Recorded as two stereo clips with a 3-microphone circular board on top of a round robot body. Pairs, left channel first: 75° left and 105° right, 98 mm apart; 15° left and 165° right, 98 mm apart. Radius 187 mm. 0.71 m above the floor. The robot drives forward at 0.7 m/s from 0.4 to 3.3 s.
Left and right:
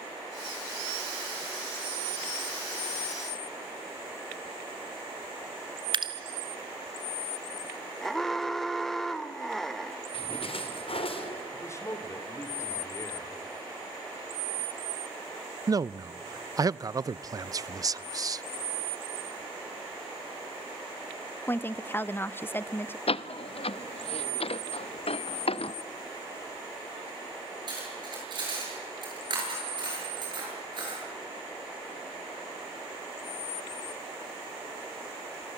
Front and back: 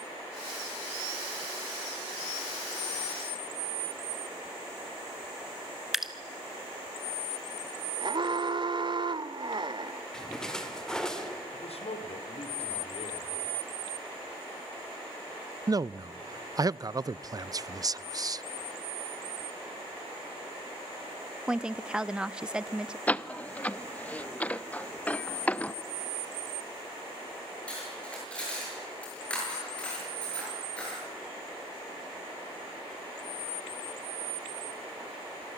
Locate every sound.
5.9 s dripping: 80° right, 1.6 m
8.0 s an alarm: 160° left, 1.1 m
10.1 s a splash: 100° left, 2.5 m
11.5 s a man speaking: 15° left, 2 m
15.7 s a man speaking: 135° right, 0.5 m
21.5 s a woman speaking: 120° left, 0.7 m
23.1 s a door slam: 90° left, 0.7 m
27.7 s cutlery clinking: 65° right, 8.5 m